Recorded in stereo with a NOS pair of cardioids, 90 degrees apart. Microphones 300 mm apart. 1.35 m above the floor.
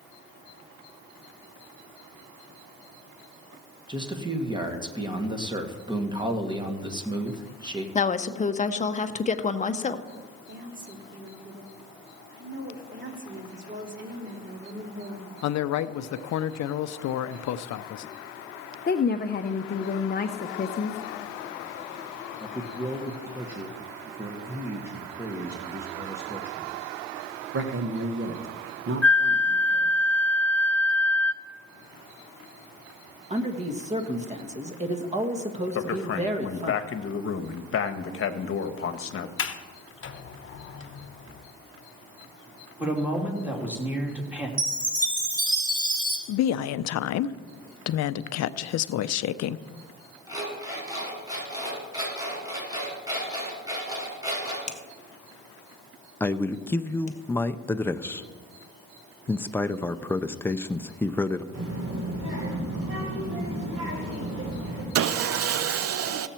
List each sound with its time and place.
3.9 s a man speaking: 15° right, 1.6 m
8.0 s a woman speaking: 25° left, 0.8 m
10.5 s a woman speaking: 35° right, 3 m
15.4 s a man speaking: 65° left, 0.5 m
18.9 s a woman speaking: 30° left, 0.7 m
22.4 s a man speaking: 10° right, 1.4 m
27.5 s a man speaking: 40° right, 1.3 m
29.0 s a flute: 5° left, 0.5 m
33.3 s a man speaking: 20° right, 1.7 m
35.8 s a man speaking: 45° left, 1.2 m
39.4 s a sliding door: 45° left, 1.0 m
42.8 s a man speaking: 5° right, 3 m
44.6 s a chime: 15° right, 2.5 m
46.3 s a woman speaking: 65° left, 0.5 m
50.3 s an alarm clock: 10° right, 6.5 m
54.7 s a finger snap: 25° left, 1.3 m
56.2 s a man speaking: 10° left, 0.5 m
61.5 s a child speaking: 50° right, 3.5 m
65.0 s sawing: 50° right, 0.6 m